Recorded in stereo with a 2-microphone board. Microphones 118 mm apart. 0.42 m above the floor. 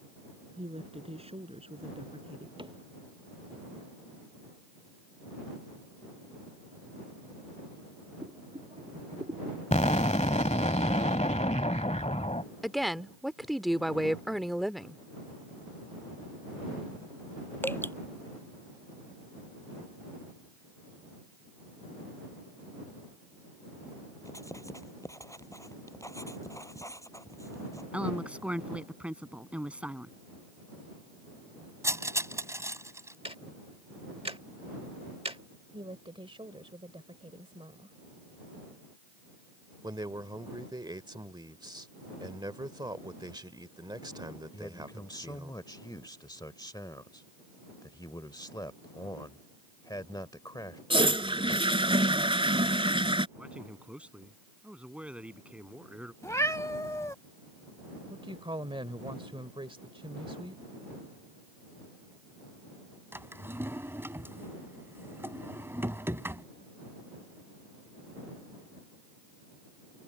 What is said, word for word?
He lifted his shoulders with a deprecating laugh. Again, what could he do by way of earning a living? Ellen looked scornfully at the principal and was silent. He lifted his shoulders with a deprecating smile. When they were hungry, they ate some leaves, and never thought what they should eat the next time that they happened to so much used to such sounds that he would have slept on, had not the crash. Watching him closely, I was aware that he became more irritable. What do you call a man who wants to embrace the chimney sweep?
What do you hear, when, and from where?
0.6 s a woman speaking: 60° right (ahead or behind); by 2.5 s 55° right (ahead or behind)
2.6 s a cupboard door: 45° right (ahead or behind)
8.2 s boiling: 45° right (ahead or behind)
9.7 s an explosion: 75° left (ahead or behind)
12.6 s a woman speaking: centre (ahead or behind)
17.6 s dripping: 20° left (ahead or behind)
24.2 s writing: 25° left (ahead or behind)
27.9 s a woman speaking: 10° right (ahead or behind)
31.8 s cutlery clinking: 25° right (ahead or behind)
33.2 s ticking: 55° right (ahead or behind)
35.7 s a woman speaking: 50° right (ahead or behind)
39.8 s a man speaking: 40° right (ahead or behind)
44.5 s a man speaking: 35° left (ahead or behind)
50.9 s a toilet flushing: 45° right (ahead or behind)
53.4 s a man speaking: 10° right (ahead or behind)
56.2 s a cat meowing: 25° left (ahead or behind)
58.1 s a man speaking: 45° right (ahead or behind)
63.1 s a drawer: 20° right (ahead or behind)